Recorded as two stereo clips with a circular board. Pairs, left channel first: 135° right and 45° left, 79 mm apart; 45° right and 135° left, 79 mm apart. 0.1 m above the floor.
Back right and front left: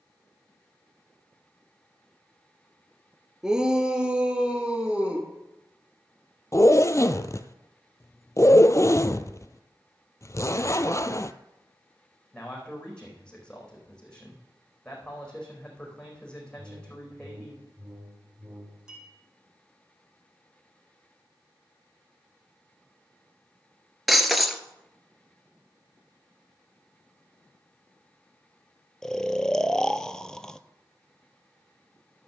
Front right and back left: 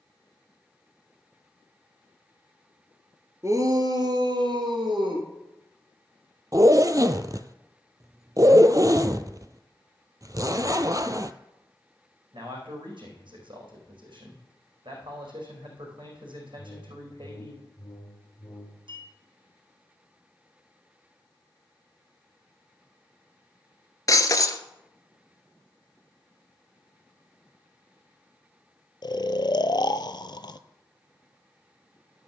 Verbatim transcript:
Ooh. Now, after reaching his exalted position, that politician had proclaimed his intention to repay the...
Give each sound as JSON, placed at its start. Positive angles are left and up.
{"t": 3.4, "sound": "a shout", "azimuth_deg": 120, "distance_m": 1.3}
{"t": 6.5, "sound": "a zipper", "azimuth_deg": 175, "distance_m": 0.5}
{"t": 12.3, "sound": "a man speaking", "azimuth_deg": 145, "distance_m": 5.0}
{"t": 16.6, "sound": "a whoosh", "azimuth_deg": 0, "distance_m": 4.0}
{"t": 18.9, "sound": "a clink", "azimuth_deg": 125, "distance_m": 4.0}
{"t": 24.1, "sound": "breaking glass", "azimuth_deg": -45, "distance_m": 1.0}
{"t": 29.0, "sound": "snoring", "azimuth_deg": -55, "distance_m": 0.6}